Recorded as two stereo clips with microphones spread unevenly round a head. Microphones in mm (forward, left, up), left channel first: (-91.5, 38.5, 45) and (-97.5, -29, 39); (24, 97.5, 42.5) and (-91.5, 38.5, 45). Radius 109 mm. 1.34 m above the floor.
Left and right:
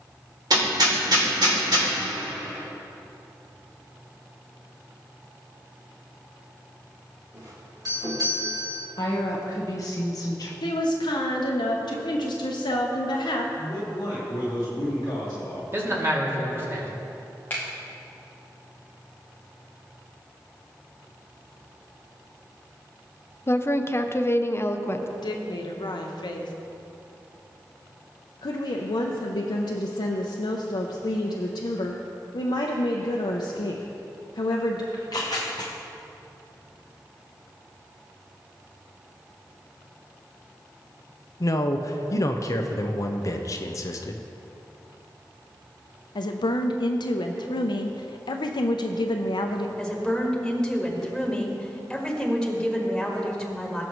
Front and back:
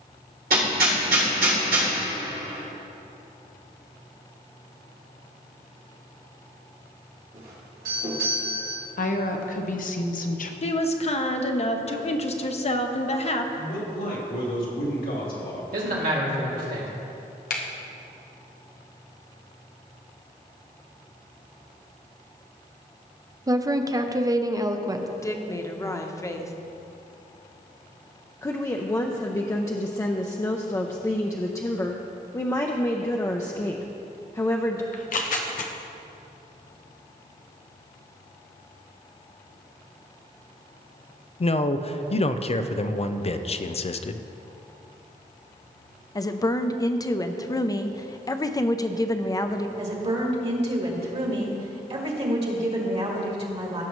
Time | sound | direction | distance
0.5 | hammering | 110° right | 3 m
7.3 | a doorbell | 120° right | 2.5 m
9.0 | a woman speaking | 35° left | 0.9 m
10.6 | a woman speaking | 70° left | 0.9 m
13.6 | a man speaking | 25° left | 2.5 m
15.7 | a man speaking | 150° right | 2.5 m
17.5 | a finger snap | 10° left | 0.9 m
23.5 | a woman speaking | 140° left | 0.8 m
25.2 | a woman speaking | 95° left | 1.1 m
28.4 | a woman speaking | 95° left | 0.6 m
34.9 | tearing paper | 30° left | 0.6 m
41.4 | a man speaking | 55° left | 0.5 m
46.1 | a woman speaking | 90° left | 0.7 m
49.8 | a woman speaking | 165° left | 1.9 m